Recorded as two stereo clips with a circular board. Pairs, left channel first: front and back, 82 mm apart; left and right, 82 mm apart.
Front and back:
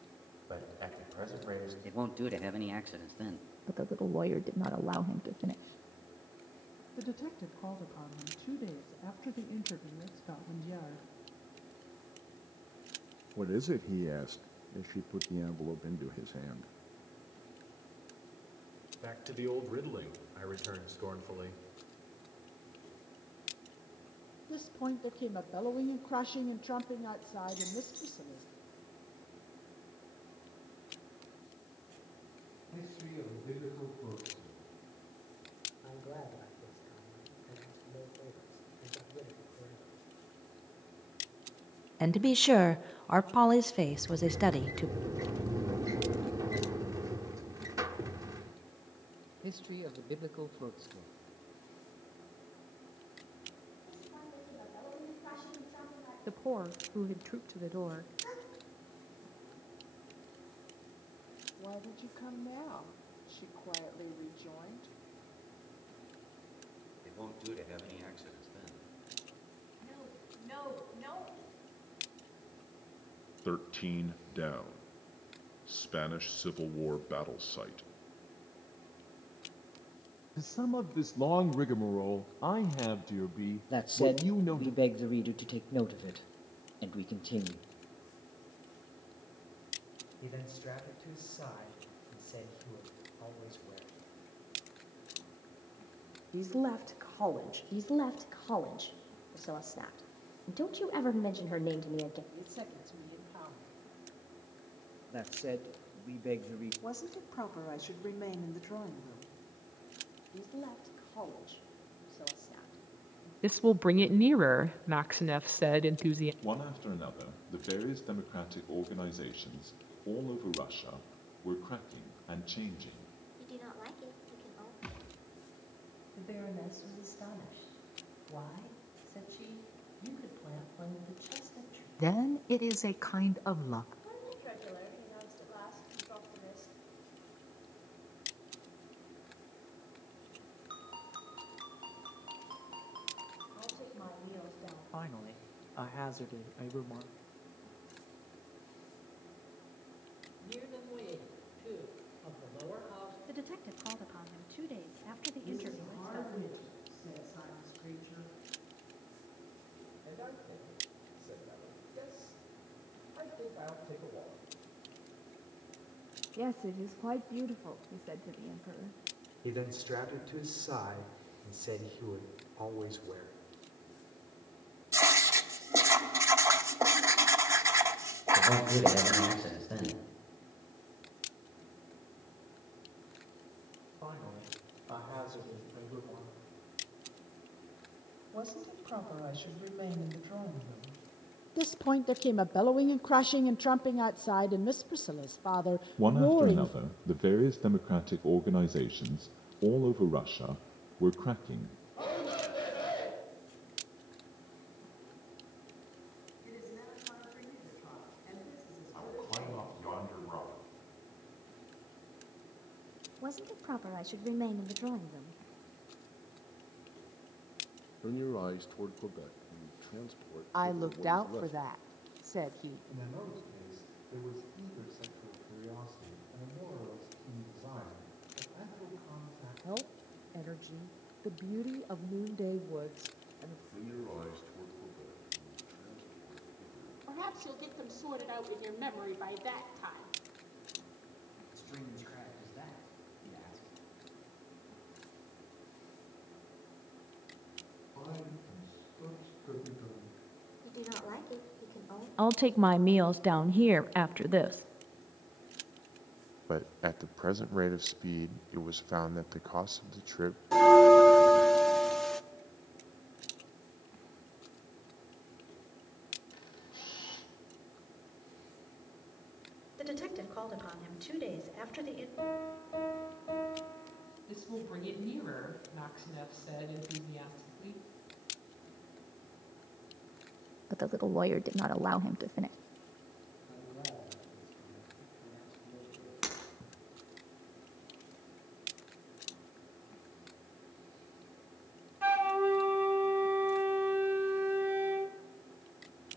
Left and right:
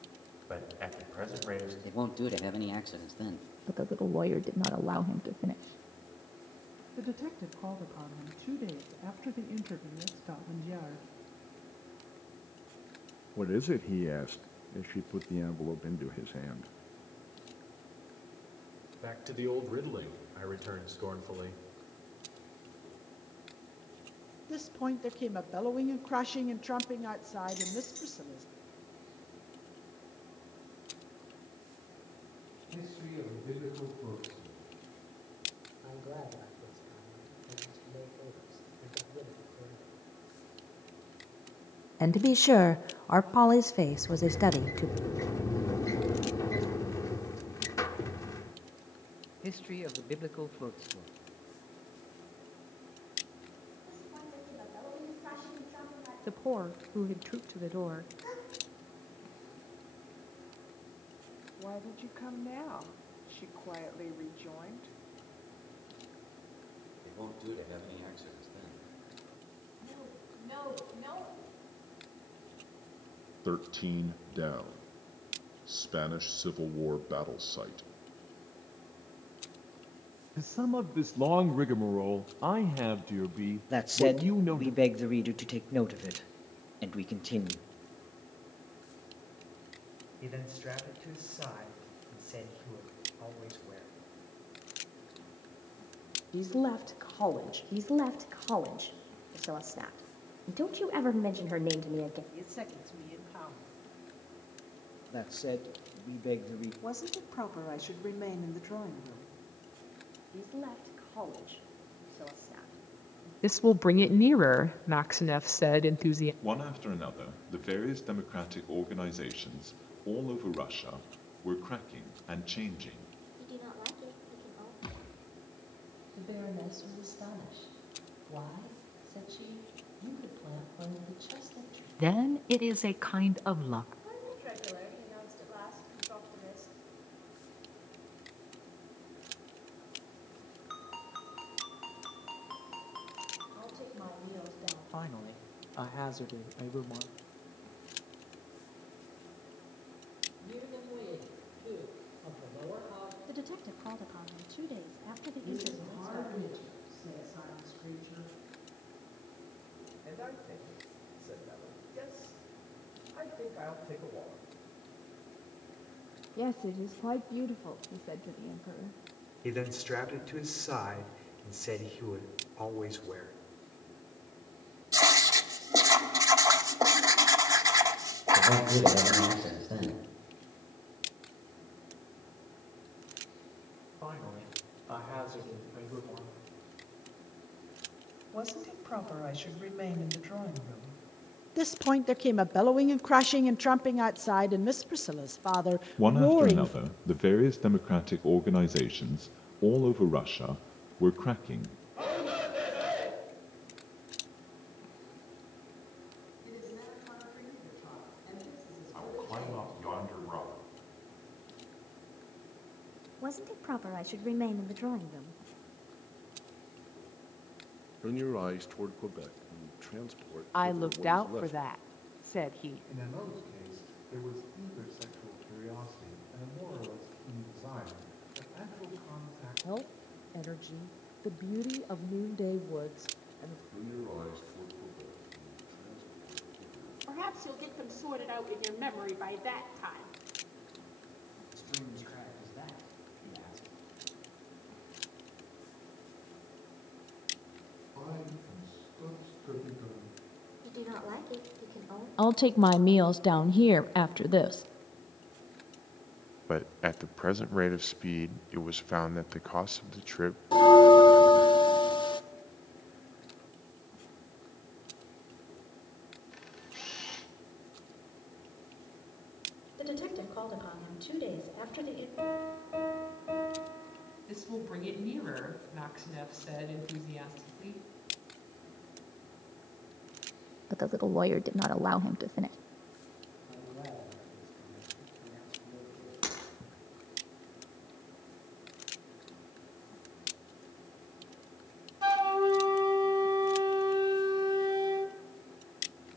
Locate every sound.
0.5 s a man speaking: 160° right, 6.5 m
1.8 s a man speaking: 110° left, 1.5 m
3.7 s a woman speaking: 135° right, 0.5 m
7.0 s a woman speaking: 35° right, 1.3 m
13.4 s a man speaking: 150° left, 0.6 m
19.0 s a man speaking: 130° right, 3 m
24.5 s a woman speaking: 5° left, 1.5 m
27.5 s keys jangling: 5° left, 6 m
32.7 s a man speaking: 45° right, 7 m
35.8 s a man speaking: 55° right, 4 m
42.0 s a woman speaking: 85° left, 0.6 m
43.9 s a sliding door: 140° left, 1.4 m
49.4 s a man speaking: 165° left, 1.0 m
53.9 s a woman speaking: 25° right, 8.5 m
56.3 s a woman speaking: 140° right, 1.0 m
58.2 s a gasp: 50° left, 4 m
61.6 s a woman speaking: 20° left, 1.9 m
67.0 s a man speaking: 100° right, 4.5 m
69.8 s a woman speaking: 90° right, 8 m
73.5 s a man speaking: 70° right, 1.0 m
80.4 s a man speaking: 30° right, 0.6 m
83.7 s a man speaking: straight ahead, 1.1 m
90.2 s a man speaking: 15° right, 4.5 m
96.3 s a woman speaking: 130° left, 1.8 m
97.7 s a woman speaking: 35° right, 1.6 m
102.3 s a man speaking: 165° right, 2.5 m
105.1 s a man speaking: 120° left, 1.4 m
106.8 s a woman speaking: 45° left, 2 m
110.3 s a woman speaking: 25° right, 2.5 m
113.4 s a woman speaking: 125° left, 0.5 m
116.4 s a man speaking: 10° left, 2.0 m
123.4 s a woman speaking: 90° right, 3.5 m
124.8 s a thud: 70° left, 4 m
126.2 s a woman speaking: 60° right, 6 m
132.0 s a woman speaking: 25° right, 0.7 m
134.0 s a woman speaking: 35° right, 5.5 m
140.7 s a ringtone: 175° right, 4 m
143.6 s a woman speaking: 45° right, 6 m
144.9 s a woman speaking: 55° left, 1.2 m
150.4 s a man speaking: 95° right, 4 m
153.3 s a woman speaking: 115° right, 2 m
155.4 s a woman speaking: 50° right, 10 m
160.1 s a man speaking: 150° right, 4 m
166.4 s a woman speaking: 125° left, 0.9 m
169.4 s a man speaking: 175° right, 4 m
174.9 s writing: 130° right, 1.0 m
178.3 s a man speaking: 80° right, 5 m
184.0 s a woman speaking: 155° right, 5.5 m
188.3 s a woman speaking: 170° right, 5 m
191.6 s a woman speaking: 5° left, 0.6 m
196.0 s a man speaking: 175° left, 0.6 m
201.9 s a shout: 10° right, 6.5 m
206.4 s a woman speaking: 55° left, 8.5 m
208.9 s a man speaking: 20° left, 8 m
213.2 s a woman speaking: 145° right, 1.5 m
218.0 s a man speaking: straight ahead, 0.9 m
220.5 s a woman speaking: 160° left, 0.7 m
222.9 s a man speaking: 165° right, 4.5 m
229.6 s a woman speaking: 135° left, 1.0 m
233.7 s a man speaking: 105° right, 7 m
237.1 s a woman speaking: 145° right, 3 m
241.5 s a man speaking: 50° left, 6 m
247.9 s a man speaking: 45° right, 9.5 m
250.6 s a woman speaking: 45° right, 3.5 m
252.2 s a woman speaking: 115° left, 0.6 m
256.5 s a man speaking: 170° left, 0.5 m
260.5 s a bell: 85° left, 1.0 m
266.3 s a camera shutter: 5° left, 1.7 m
269.8 s a woman speaking: 90° left, 3 m
272.2 s a piano: 35° right, 7 m
274.3 s a woman speaking: 5° right, 8 m
280.7 s a woman speaking: 135° right, 0.5 m
283.5 s a man speaking: 5° left, 7.5 m
286.2 s breaking glass: 90° right, 6 m
292.0 s a flute: 115° right, 2.5 m